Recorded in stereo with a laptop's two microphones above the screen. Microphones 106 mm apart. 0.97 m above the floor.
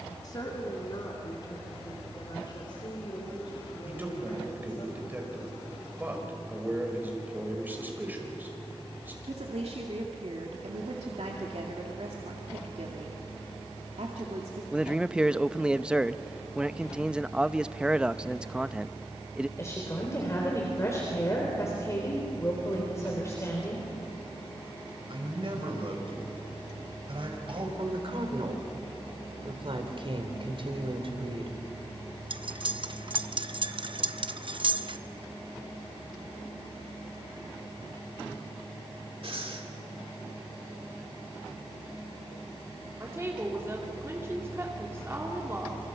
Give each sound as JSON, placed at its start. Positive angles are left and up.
{"t": 0.2, "sound": "a woman speaking", "side_deg": 35, "distance_m": 2.5}
{"t": 3.9, "sound": "a man speaking", "side_deg": -20, "distance_m": 5.5}
{"t": 9.3, "sound": "a woman speaking", "side_deg": -80, "distance_m": 2.0}
{"t": 14.7, "sound": "a man speaking", "side_deg": -10, "distance_m": 0.7}
{"t": 19.6, "sound": "a woman speaking", "side_deg": 25, "distance_m": 4.0}
{"t": 25.1, "sound": "a man speaking", "side_deg": -55, "distance_m": 5.0}
{"t": 27.8, "sound": "a woman speaking", "side_deg": -55, "distance_m": 3.5}
{"t": 32.3, "sound": "cutlery clinking", "side_deg": -50, "distance_m": 0.7}
{"t": 39.2, "sound": "breathing", "side_deg": -60, "distance_m": 1.7}
{"t": 43.0, "sound": "a woman speaking", "side_deg": -25, "distance_m": 1.9}